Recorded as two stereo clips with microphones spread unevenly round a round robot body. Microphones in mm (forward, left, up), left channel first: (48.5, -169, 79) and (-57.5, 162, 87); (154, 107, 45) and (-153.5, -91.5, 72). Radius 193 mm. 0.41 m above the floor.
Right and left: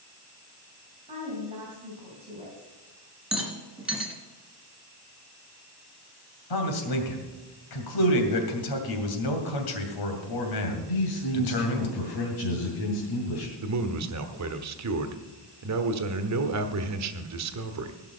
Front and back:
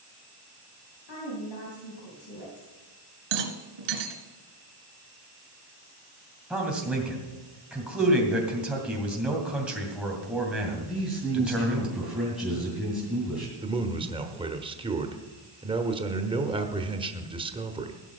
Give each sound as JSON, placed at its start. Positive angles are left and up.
{"t": 1.1, "sound": "a woman speaking", "azimuth_deg": 30, "distance_m": 3.5}
{"t": 3.3, "sound": "a rattle", "azimuth_deg": -165, "distance_m": 2.0}
{"t": 6.5, "sound": "a man speaking", "azimuth_deg": -60, "distance_m": 2.5}
{"t": 10.9, "sound": "a man speaking", "azimuth_deg": -60, "distance_m": 2.5}
{"t": 13.6, "sound": "a man speaking", "azimuth_deg": 135, "distance_m": 1.3}